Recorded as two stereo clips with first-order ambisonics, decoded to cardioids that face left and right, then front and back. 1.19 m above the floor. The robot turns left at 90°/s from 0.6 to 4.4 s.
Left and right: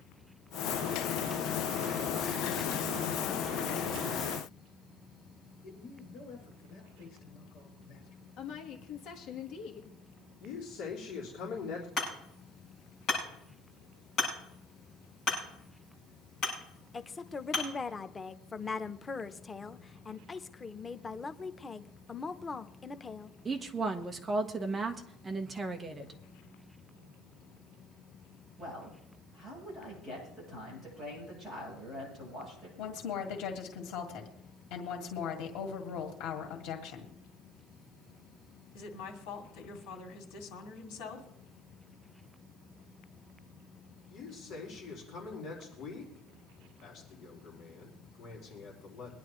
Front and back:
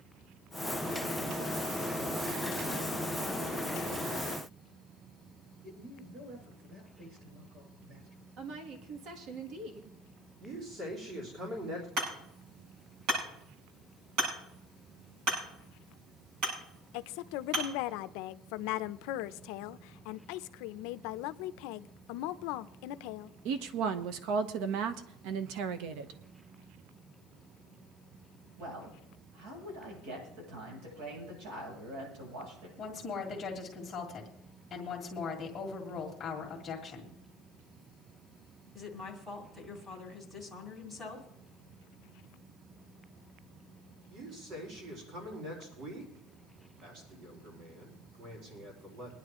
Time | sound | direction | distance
5.6 | a man speaking | 130° left | 6.5 m
8.4 | a woman speaking | 135° left | 1.6 m
10.4 | a man speaking | 125° left | 3.5 m
12.0 | hammering | 150° left | 8.5 m
16.9 | a woman speaking | 15° left | 0.6 m
23.4 | a woman speaking | 165° right | 1.0 m
28.6 | a man speaking | straight behind | 9 m
32.8 | a woman speaking | 65° left | 1.8 m
38.7 | a woman speaking | 100° left | 2.5 m
44.1 | a man speaking | 140° left | 4.5 m